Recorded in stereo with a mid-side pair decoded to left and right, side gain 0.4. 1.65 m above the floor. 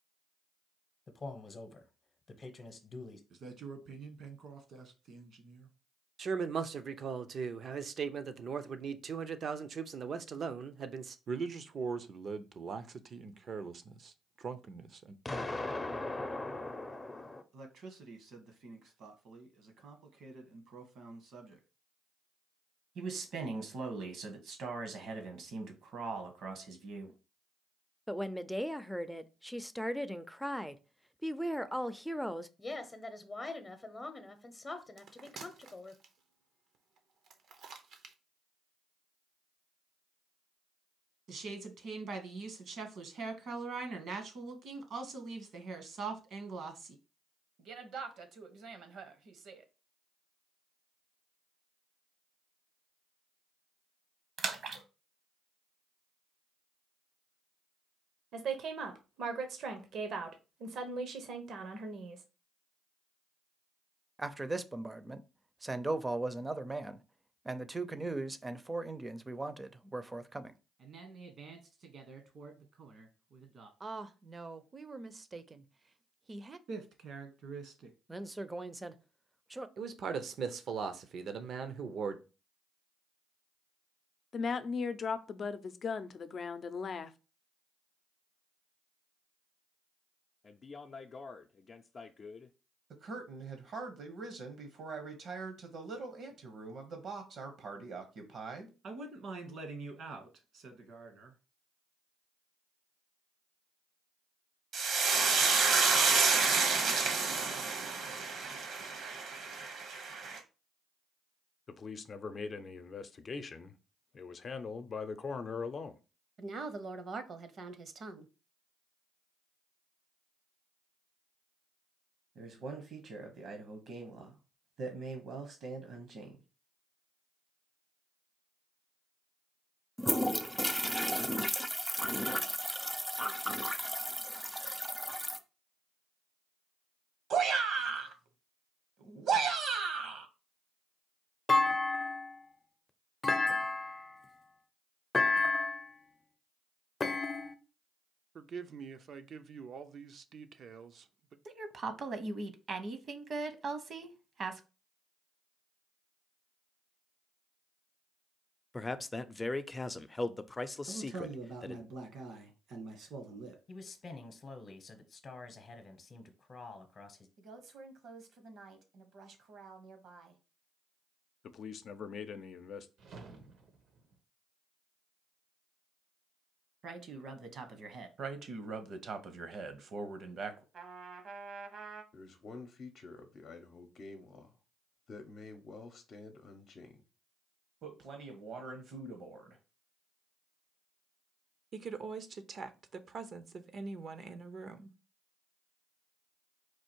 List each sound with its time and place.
1.1 s a man speaking: 40° left, 0.9 m
3.3 s a man speaking: 60° right, 1.3 m
6.2 s a man speaking: 55° right, 0.6 m
11.3 s a man speaking: 50° right, 0.6 m
15.2 s an explosion: 25° left, 0.7 m
17.5 s a man speaking: 70° right, 1.3 m
22.9 s a man speaking: 70° right, 1.3 m
28.1 s a woman speaking: straight ahead, 0.5 m
32.6 s a woman speaking: 30° left, 0.8 m
35.0 s a bell: 70° right, 0.8 m
41.3 s a woman speaking: 65° right, 1.3 m
47.6 s a woman speaking: 70° right, 1.2 m
54.4 s a splash: 60° right, 1.1 m
58.3 s a woman speaking: 65° right, 0.9 m
64.2 s a man speaking: 15° right, 0.6 m
70.8 s a man speaking: 60° right, 1.2 m
73.8 s a woman speaking: 30° right, 0.6 m
76.7 s a man speaking: 65° right, 1.4 m
78.1 s a man speaking: 15° right, 0.6 m
79.8 s a man speaking: 60° right, 0.7 m
84.3 s a woman speaking: 50° left, 0.6 m
90.4 s a man speaking: 45° left, 0.5 m
92.9 s a man speaking: 65° right, 1.1 m
98.8 s a man speaking: 70° right, 1.5 m
104.7 s frying: 70° right, 1.2 m
111.7 s a man speaking: 45° left, 0.7 m
116.4 s a woman speaking: 55° right, 0.9 m
122.3 s a man speaking: 65° right, 1.2 m
130.0 s a toilet flushing: 5° right, 0.7 m
137.3 s a shout: 70° right, 1.2 m
141.5 s a clunk: 30° left, 0.7 m
148.3 s a man speaking: 55° right, 0.6 m
151.4 s a woman speaking: 50° right, 0.9 m
158.7 s a man speaking: 25° left, 0.6 m
160.9 s a man speaking: 65° right, 1.4 m
163.7 s a man speaking: 45° left, 0.9 m
167.4 s a woman speaking: 70° right, 1.2 m
171.4 s a man speaking: 65° left, 0.6 m
173.0 s a whoosh: 70° right, 1.0 m
176.8 s a man speaking: 65° right, 1.2 m
178.2 s a man speaking: 60° right, 1.0 m
180.7 s a trumpet: 60° right, 1.0 m
182.1 s a man speaking: 60° left, 0.7 m
187.8 s a man speaking: 65° right, 1.1 m
191.7 s a woman speaking: 50° right, 0.7 m